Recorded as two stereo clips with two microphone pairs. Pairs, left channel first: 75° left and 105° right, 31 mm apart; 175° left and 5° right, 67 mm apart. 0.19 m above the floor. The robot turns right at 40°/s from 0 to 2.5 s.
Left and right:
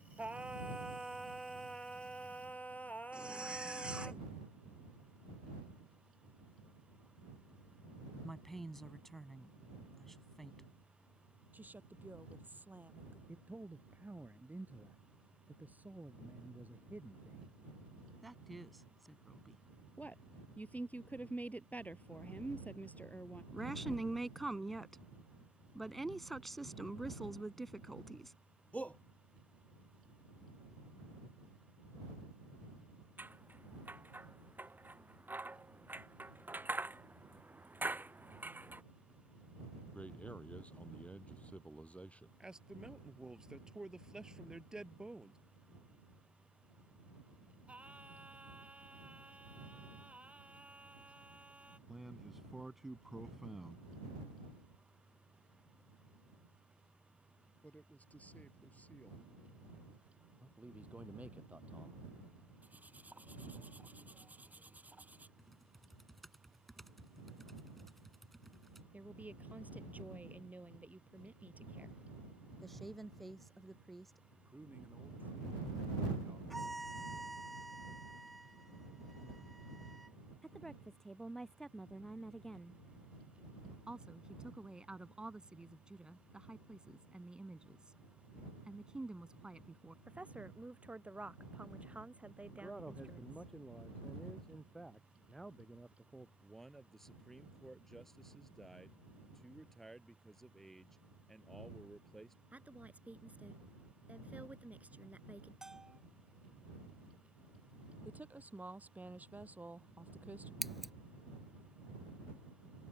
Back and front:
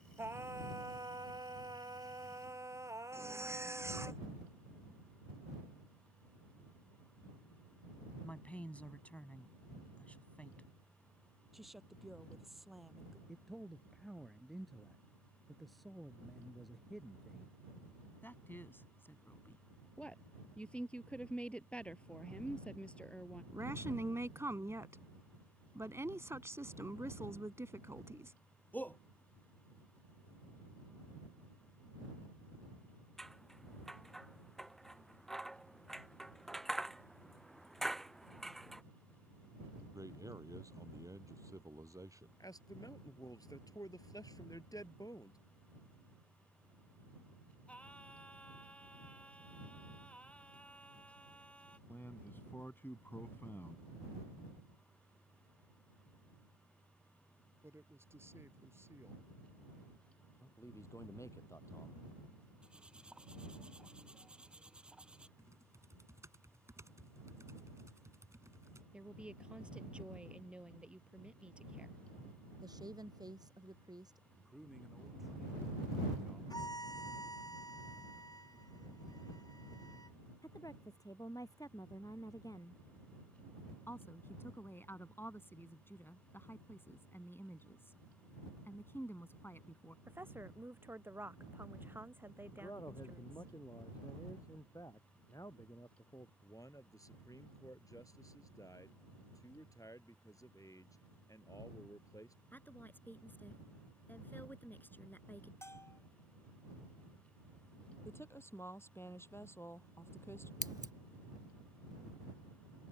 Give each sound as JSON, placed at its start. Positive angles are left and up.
{"t": 0.2, "sound": "singing", "azimuth_deg": -60}
{"t": 3.1, "sound": "a zipper", "azimuth_deg": -50}
{"t": 8.1, "sound": "a woman speaking", "azimuth_deg": 140}
{"t": 11.5, "sound": "a woman speaking", "azimuth_deg": -90}
{"t": 13.3, "sound": "a man speaking", "azimuth_deg": -95}
{"t": 18.2, "sound": "a woman speaking", "azimuth_deg": 160}
{"t": 20.0, "sound": "a woman speaking", "azimuth_deg": 105}
{"t": 23.5, "sound": "a woman speaking", "azimuth_deg": -10}
{"t": 28.7, "sound": "a shout", "azimuth_deg": 110}
{"t": 33.2, "sound": "scissors", "azimuth_deg": -100}
{"t": 39.9, "sound": "a man speaking", "azimuth_deg": 30}
{"t": 42.4, "sound": "a man speaking", "azimuth_deg": -170}
{"t": 47.7, "sound": "singing", "azimuth_deg": -120}
{"t": 51.9, "sound": "a man speaking", "azimuth_deg": 180}
{"t": 57.6, "sound": "a woman speaking", "azimuth_deg": 45}
{"t": 60.4, "sound": "a man speaking", "azimuth_deg": -145}
{"t": 62.6, "sound": "cutlery clinking", "azimuth_deg": -80}
{"t": 65.4, "sound": "typing on a keyboard", "azimuth_deg": -10}
{"t": 68.9, "sound": "a woman speaking", "azimuth_deg": -80}
{"t": 72.6, "sound": "a woman speaking", "azimuth_deg": -10}
{"t": 74.3, "sound": "a man speaking", "azimuth_deg": -90}
{"t": 76.5, "sound": "a violin", "azimuth_deg": 160}
{"t": 80.4, "sound": "a woman speaking", "azimuth_deg": 145}
{"t": 83.9, "sound": "a woman speaking", "azimuth_deg": -150}
{"t": 90.1, "sound": "a woman speaking", "azimuth_deg": -60}
{"t": 92.5, "sound": "a man speaking", "azimuth_deg": 150}
{"t": 96.4, "sound": "a man speaking", "azimuth_deg": 150}
{"t": 102.5, "sound": "a woman speaking", "azimuth_deg": -130}
{"t": 105.6, "sound": "a bell", "azimuth_deg": -170}
{"t": 108.0, "sound": "a woman speaking", "azimuth_deg": -135}
{"t": 110.6, "sound": "scissors", "azimuth_deg": -20}